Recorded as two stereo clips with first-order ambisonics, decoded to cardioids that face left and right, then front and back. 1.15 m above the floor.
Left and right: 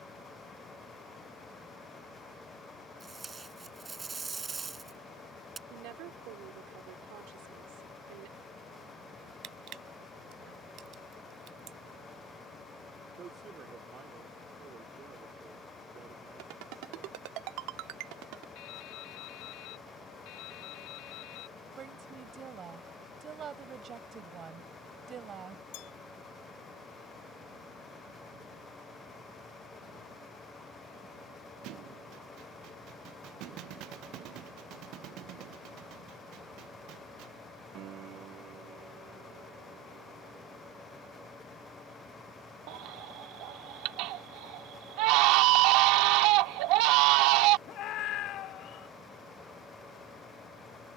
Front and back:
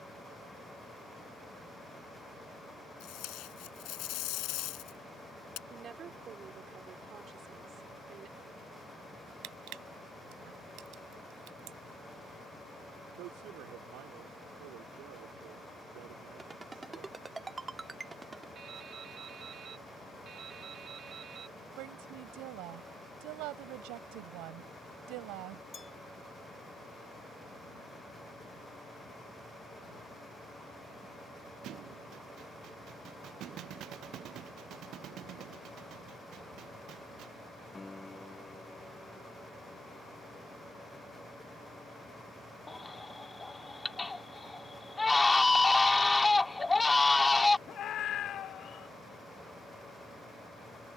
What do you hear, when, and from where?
3.0 s tape being pulled: 15° right
5.7 s a woman speaking: 115° right
9.4 s crushing: 140° right
13.2 s a man speaking: 150° right
16.4 s a ringtone: 100° right
18.6 s dripping: 115° left
21.8 s a woman speaking: 150° right
25.7 s a bell: 70° left
31.6 s a thud: 130° right
37.7 s a piano: 75° right
42.7 s a baby crying: 80° right
47.7 s a scream: 50° left